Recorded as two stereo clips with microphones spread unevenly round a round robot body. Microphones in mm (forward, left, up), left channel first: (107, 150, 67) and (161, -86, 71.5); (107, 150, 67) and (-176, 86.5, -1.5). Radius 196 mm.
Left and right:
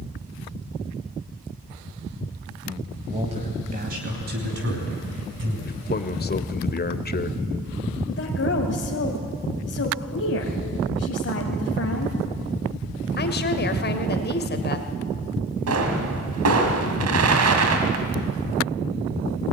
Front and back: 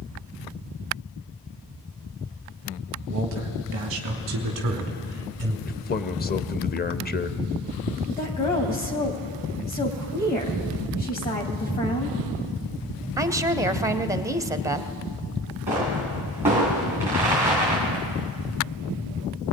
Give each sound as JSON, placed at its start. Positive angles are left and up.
{"t": 3.1, "sound": "a man speaking", "azimuth_deg": -145, "distance_m": 2.5}
{"t": 5.7, "sound": "a man speaking", "azimuth_deg": 75, "distance_m": 1.4}
{"t": 8.1, "sound": "a woman speaking", "azimuth_deg": 75, "distance_m": 2.5}
{"t": 13.2, "sound": "a woman speaking", "azimuth_deg": 130, "distance_m": 1.7}
{"t": 15.7, "sound": "a pop", "azimuth_deg": -90, "distance_m": 2.0}